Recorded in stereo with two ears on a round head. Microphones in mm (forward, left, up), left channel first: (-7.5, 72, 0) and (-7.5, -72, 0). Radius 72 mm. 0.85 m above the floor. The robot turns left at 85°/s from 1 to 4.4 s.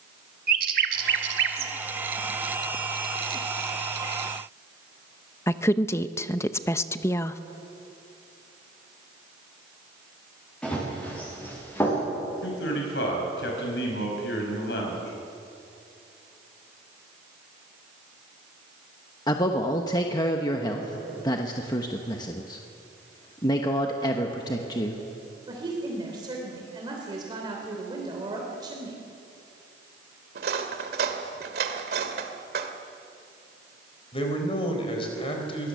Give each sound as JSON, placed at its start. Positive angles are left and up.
{"t": 0.5, "sound": "a bird", "side_deg": -55, "distance_m": 1.6}
{"t": 5.5, "sound": "a woman speaking", "side_deg": 15, "distance_m": 0.6}
{"t": 10.6, "sound": "running footsteps", "side_deg": 5, "distance_m": 9.0}
{"t": 12.4, "sound": "a man speaking", "side_deg": 75, "distance_m": 6.0}
{"t": 19.3, "sound": "a man speaking", "side_deg": 25, "distance_m": 1.1}
{"t": 25.5, "sound": "a woman speaking", "side_deg": -30, "distance_m": 3.0}
{"t": 30.4, "sound": "cutlery clinking", "side_deg": -70, "distance_m": 1.8}
{"t": 34.1, "sound": "a man speaking", "side_deg": 35, "distance_m": 3.5}